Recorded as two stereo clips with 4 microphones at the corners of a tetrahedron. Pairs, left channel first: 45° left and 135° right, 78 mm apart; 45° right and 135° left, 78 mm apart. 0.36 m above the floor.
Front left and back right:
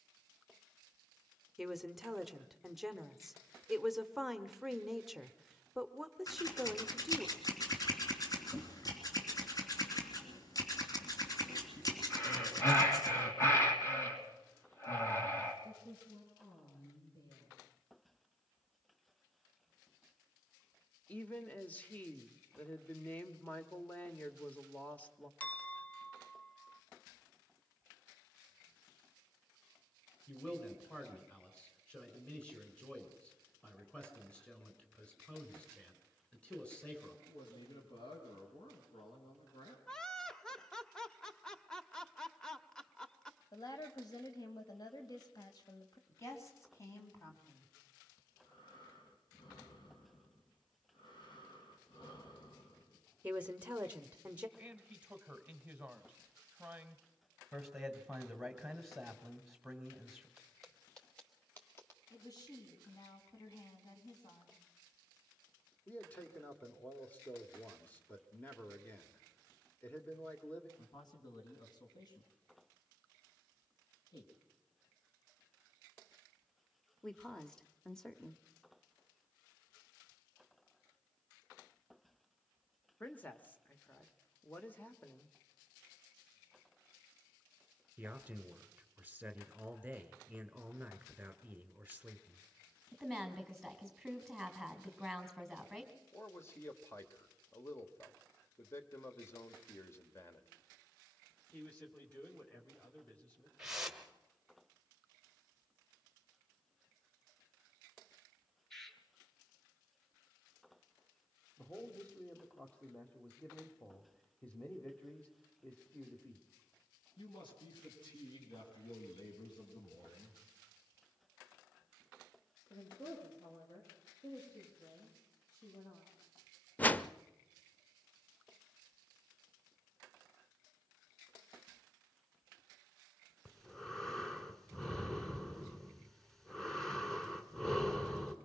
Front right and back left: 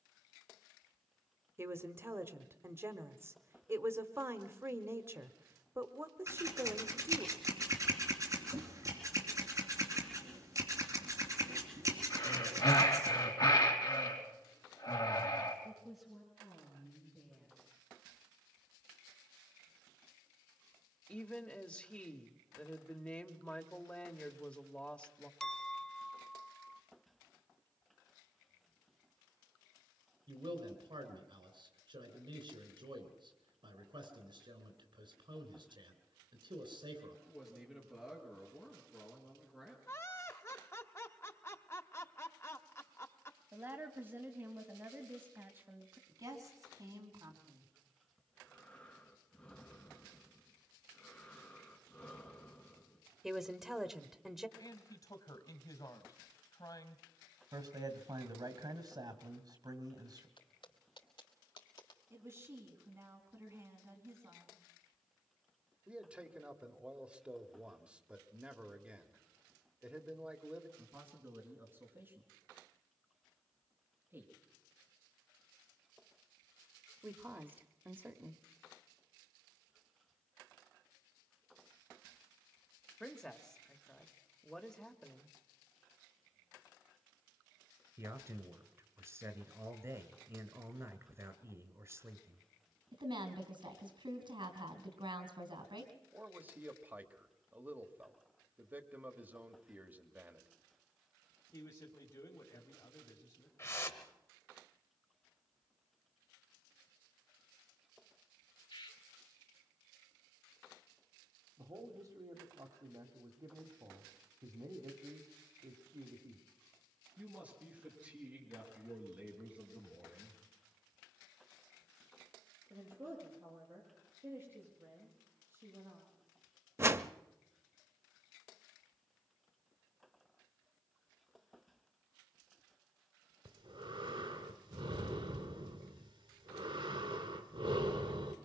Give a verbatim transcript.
He was intelligent and generous. It was a fine free nature. But what was she going to do? This is what all men bear. Even as he that had been named Michael Lanyard was a lost lo- You will then pardon me, Alice, should I diminish your enjoyments by requesting this gentleman to postpone his chant until a safer... It wasn't even a bug or a worm crawling on the ground. The latter presented him with another dispatch from the pr- guests came promptly. He was intelligent and ge- And he took her in his arms, trying... First they had to find the right kind of sapling, springy and... Str- it was she who now put her hand on his arm. We had taken up an oil stove once, but never again. It had been like living... The possibility of sulfation. Eight. We paused, uncertain. Princess, I cried, what is happening? He often worked or studied all day and all night without eating or sleeping. But the man Bickersdyke is proved to have had good grounds for his outbreak. Or was he a piker, a little fellow, the victim of his own fears and vanity? He was simply doing what every other businessman... The whole history of the Croxley matter was given in full, his many victories, his few defeats. You must be fatigued after your labors of the morning. When Scorpius, however, finished his bread, she went on.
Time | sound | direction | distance
1.6 | a woman speaking | 140° left | 1.0 m
6.3 | scissors | 85° left | 3 m
12.1 | breathing | 10° right | 3.5 m
15.6 | a woman speaking | 45° left | 6.5 m
21.1 | a woman speaking | 5° left | 1.1 m
25.4 | a clink | 25° left | 0.5 m
30.3 | a man speaking | 120° left | 3.5 m
37.3 | a man speaking | 45° left | 6 m
39.9 | laughter | 30° right | 1.0 m
43.5 | a woman speaking | 75° left | 2 m
46.1 | a woman speaking | 95° left | 3.5 m
48.2 | breathing | 30° left | 3 m
53.2 | a woman speaking | 150° right | 0.9 m
54.6 | a man speaking | 65° right | 1.5 m
57.5 | a man speaking | 135° left | 2 m
60.4 | footsteps | 50° right | 2.5 m
62.1 | a woman speaking | 80° left | 3.5 m
65.9 | a man speaking | 80° left | 1.6 m
70.8 | a man speaking | 75° left | 3.5 m
77.0 | a woman speaking | 115° left | 0.8 m
83.0 | a man speaking | 25° left | 1.0 m
88.0 | a man speaking | 165° left | 1.7 m
92.9 | a woman speaking | 135° left | 3 m
96.1 | a man speaking | 80° left | 1.3 m
101.5 | a man speaking | 20° right | 2 m
103.6 | a whoosh | 55° right | 1.6 m
108.7 | a bird | 40° right | 1.7 m
111.6 | a man speaking | 110° left | 1.6 m
117.2 | a man speaking | 60° left | 6 m
122.7 | a woman speaking | 75° left | 9.5 m
126.8 | a whoosh | 105° left | 0.5 m
133.4 | breathing | 130° left | 1.5 m